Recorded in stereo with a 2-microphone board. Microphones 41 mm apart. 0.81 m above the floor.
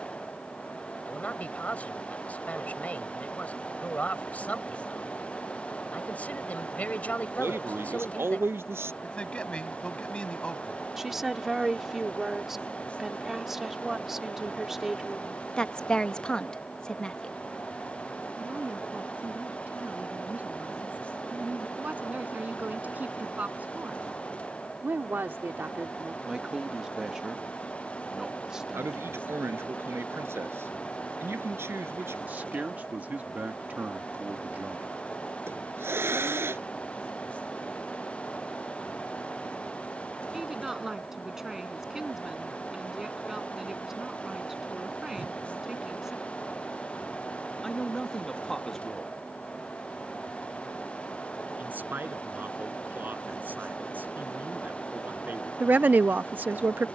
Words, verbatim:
I will not be positive about the Spanish Main, but it was hurrah for something. I considered them very jolly fellows. So is always the if they get me, they'll get me in the open. She said very few words and passed at once into her stateroom. That's Barry's Pond, said Matthew. What on earth are you going to keep the box for? Where was the adopted book? My cold is better. Not out of each orange will come a princess, and you can choose which. Scarce was his back turned toward the giant. He did not like to betray his kinsman, and yet felt that it was not right to refrain from taking sympathy. I know nothing of Papa's role. In spite of mottled cloth and silence, he knew them for what they were. The revenue officers were prepared.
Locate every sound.
1.1 s a man speaking: 40° left (ahead or behind)
7.4 s a man speaking: 75° right (ahead or behind)
9.0 s a man speaking: 25° left (ahead or behind)
11.0 s a woman speaking: 5° right (ahead or behind)
15.6 s a woman speaking: 25° left (ahead or behind)
18.4 s a woman speaking: 40° right (ahead or behind)
21.8 s a woman speaking: 45° right (ahead or behind)
24.8 s a woman speaking: 60° right (ahead or behind)
26.2 s a man speaking: 15° right (ahead or behind)
28.8 s a man speaking: 85° right
32.3 s a man speaking: 45° right (ahead or behind)
35.5 s a hiss: 80° right
40.3 s a woman speaking: 10° right (ahead or behind)
45.1 s a whoosh: 45° right (ahead or behind)
47.6 s a man speaking: 10° left (ahead or behind)
51.6 s a man speaking: 50° right (ahead or behind)
55.6 s a woman speaking: 45° right (ahead or behind)